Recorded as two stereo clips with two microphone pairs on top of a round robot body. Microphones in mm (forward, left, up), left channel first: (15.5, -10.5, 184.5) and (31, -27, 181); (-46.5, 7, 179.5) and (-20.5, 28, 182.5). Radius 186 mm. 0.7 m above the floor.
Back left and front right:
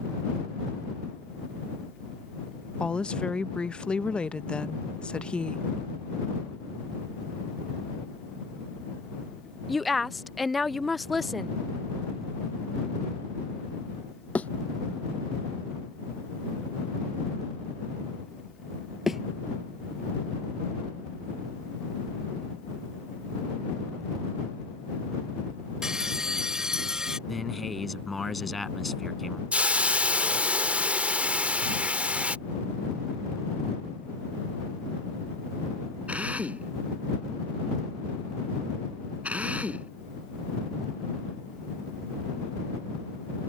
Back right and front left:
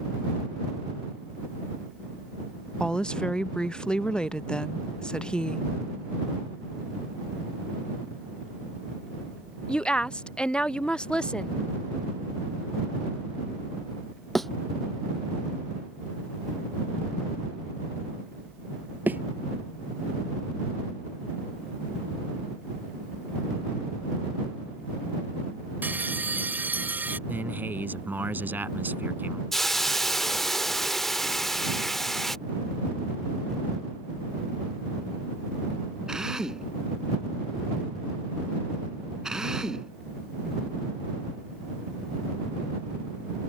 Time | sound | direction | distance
2.8 | a woman speaking | 175° left | ?
9.7 | a woman speaking | 115° right | ?
14.3 | a thud | 130° left | ?
19.1 | a thud | 45° left | ?
25.8 | a bell | 20° left | ?
27.3 | a man speaking | 50° left | ?
29.5 | a hiss | 60° right | ?
36.1 | a drill | 35° right | ?